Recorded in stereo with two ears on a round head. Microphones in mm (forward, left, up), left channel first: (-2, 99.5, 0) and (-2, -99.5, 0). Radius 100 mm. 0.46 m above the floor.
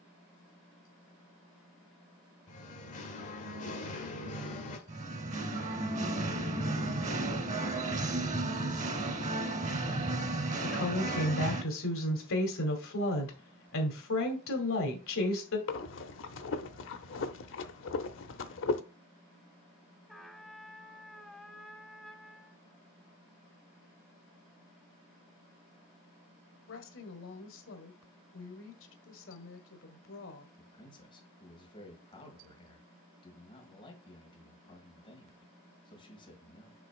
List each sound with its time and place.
2.5 s singing: 35° left (ahead or behind), 1.5 m
4.9 s singing: 35° right (ahead or behind), 0.9 m
10.6 s a woman speaking: 60° left (ahead or behind), 2 m
15.7 s breathing: 60° left (ahead or behind), 0.7 m
20.1 s a trumpet: centre (ahead or behind), 0.7 m
26.7 s a woman speaking: 60° left (ahead or behind), 1.4 m
30.6 s a man speaking: 20° left (ahead or behind), 2 m